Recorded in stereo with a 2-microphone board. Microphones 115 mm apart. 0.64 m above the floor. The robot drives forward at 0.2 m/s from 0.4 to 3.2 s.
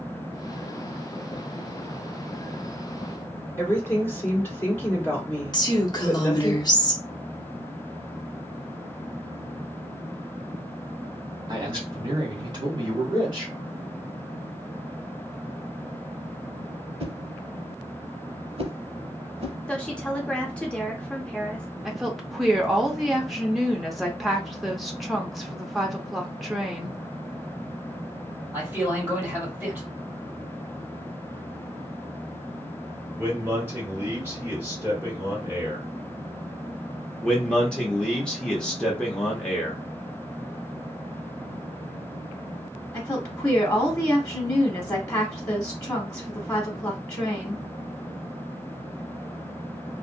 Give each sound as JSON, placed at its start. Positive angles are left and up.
{"t": 3.6, "sound": "a woman speaking", "side_deg": 20, "distance_m": 1.6}
{"t": 5.5, "sound": "a woman speaking", "side_deg": 35, "distance_m": 0.9}
{"t": 11.5, "sound": "a man speaking", "side_deg": -40, "distance_m": 1.7}
{"t": 17.0, "sound": "a whoosh", "side_deg": -55, "distance_m": 0.5}
{"t": 19.7, "sound": "a woman speaking", "side_deg": 10, "distance_m": 0.6}
{"t": 21.9, "sound": "a woman speaking", "side_deg": 0, "distance_m": 0.7}
{"t": 28.5, "sound": "a man speaking", "side_deg": -20, "distance_m": 2.0}
{"t": 33.2, "sound": "a man speaking", "side_deg": -20, "distance_m": 2.0}
{"t": 37.2, "sound": "a man speaking", "side_deg": 5, "distance_m": 1.1}
{"t": 42.9, "sound": "a woman speaking", "side_deg": 25, "distance_m": 0.8}